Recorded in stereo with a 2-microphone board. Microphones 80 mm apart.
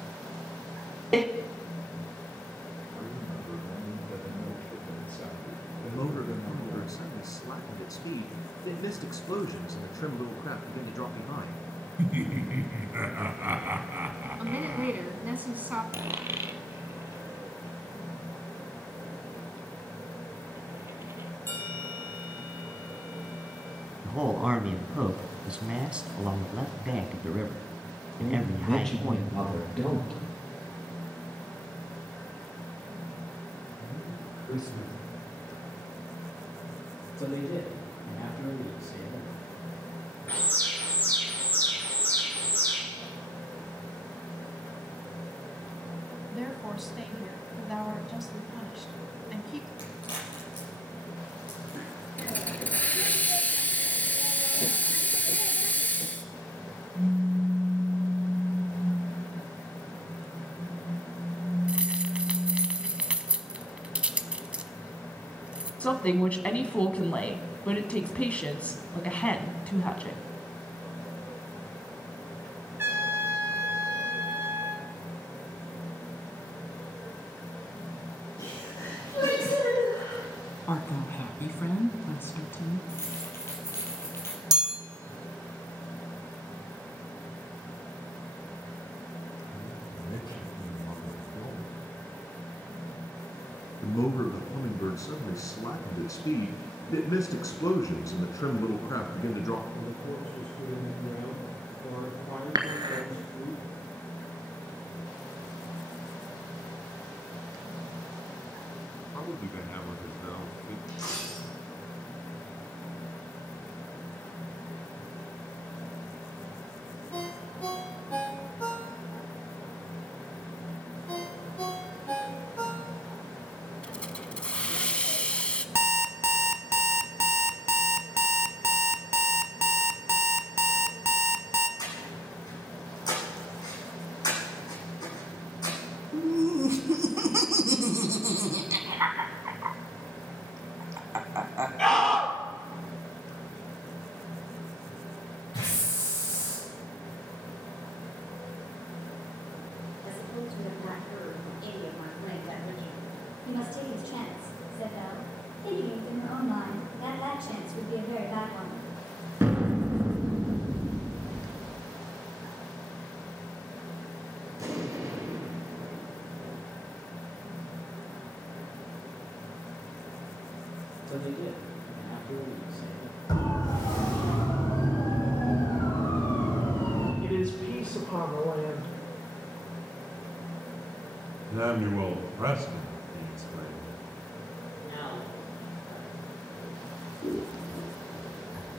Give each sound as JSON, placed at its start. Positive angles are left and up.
{"t": 1.1, "sound": "a door slam", "side_deg": 0, "distance_m": 0.9}
{"t": 2.9, "sound": "a man speaking", "side_deg": 20, "distance_m": 5.0}
{"t": 5.8, "sound": "a man speaking", "side_deg": 50, "distance_m": 1.6}
{"t": 12.0, "sound": "laughter", "side_deg": -25, "distance_m": 2.0}
{"t": 14.4, "sound": "a woman speaking", "side_deg": -20, "distance_m": 1.6}
{"t": 15.9, "sound": "a dropped coin", "side_deg": -35, "distance_m": 1.0}
{"t": 21.5, "sound": "a bell", "side_deg": 30, "distance_m": 3.5}
{"t": 24.0, "sound": "a man speaking", "side_deg": -15, "distance_m": 1.4}
{"t": 28.2, "sound": "a man speaking", "side_deg": 10, "distance_m": 3.5}
{"t": 33.8, "sound": "a man speaking", "side_deg": 55, "distance_m": 7.0}
{"t": 37.2, "sound": "a man speaking", "side_deg": 45, "distance_m": 6.5}
{"t": 40.3, "sound": "an alarm", "side_deg": 20, "distance_m": 3.5}
{"t": 46.3, "sound": "a woman speaking", "side_deg": 0, "distance_m": 1.6}
{"t": 49.8, "sound": "a crack", "side_deg": 75, "distance_m": 6.0}
{"t": 52.2, "sound": "a hiss", "side_deg": 20, "distance_m": 0.9}
{"t": 57.0, "sound": "a pop", "side_deg": -25, "distance_m": 1.4}
{"t": 61.7, "sound": "keys jangling", "side_deg": -15, "distance_m": 0.7}
{"t": 65.8, "sound": "a woman speaking", "side_deg": 15, "distance_m": 1.3}
{"t": 72.8, "sound": "a trumpet", "side_deg": -30, "distance_m": 1.5}
{"t": 78.4, "sound": "a sneeze", "side_deg": 80, "distance_m": 9.5}
{"t": 80.7, "sound": "a woman speaking", "side_deg": 30, "distance_m": 1.7}
{"t": 82.9, "sound": "keys jangling", "side_deg": 30, "distance_m": 3.5}
{"t": 84.5, "sound": "a chime", "side_deg": -50, "distance_m": 2.5}
{"t": 89.5, "sound": "a man speaking", "side_deg": 75, "distance_m": 6.5}
{"t": 93.8, "sound": "a man speaking", "side_deg": 45, "distance_m": 1.7}
{"t": 99.7, "sound": "a man speaking", "side_deg": 50, "distance_m": 3.5}
{"t": 102.5, "sound": "dishes clattering", "side_deg": -65, "distance_m": 1.6}
{"t": 109.1, "sound": "a man speaking", "side_deg": 30, "distance_m": 1.7}
{"t": 110.9, "sound": "a dropped coin", "side_deg": 50, "distance_m": 4.5}
{"t": 117.1, "sound": "a ringtone", "side_deg": 20, "distance_m": 4.0}
{"t": 123.8, "sound": "a hiss", "side_deg": 15, "distance_m": 0.5}
{"t": 125.8, "sound": "an alarm clock", "side_deg": -30, "distance_m": 0.9}
{"t": 131.8, "sound": "breathing", "side_deg": 60, "distance_m": 9.0}
{"t": 136.1, "sound": "laughter", "side_deg": -35, "distance_m": 1.9}
{"t": 141.8, "sound": "a scream", "side_deg": 10, "distance_m": 3.5}
{"t": 145.5, "sound": "a hiss", "side_deg": 70, "distance_m": 8.5}
{"t": 150.0, "sound": "a woman speaking", "side_deg": 60, "distance_m": 5.0}
{"t": 153.4, "sound": "a woman speaking", "side_deg": 75, "distance_m": 6.5}
{"t": 159.4, "sound": "an explosion", "side_deg": -30, "distance_m": 2.5}
{"t": 164.6, "sound": "an explosion", "side_deg": -40, "distance_m": 3.5}
{"t": 171.1, "sound": "a man speaking", "side_deg": 55, "distance_m": 5.0}
{"t": 173.3, "sound": "a siren", "side_deg": 60, "distance_m": 8.5}
{"t": 177.2, "sound": "a woman speaking", "side_deg": 20, "distance_m": 4.0}
{"t": 181.5, "sound": "a man speaking", "side_deg": -40, "distance_m": 1.9}
{"t": 184.8, "sound": "a man speaking", "side_deg": 80, "distance_m": 9.5}
{"t": 187.2, "sound": "scissors", "side_deg": 65, "distance_m": 4.5}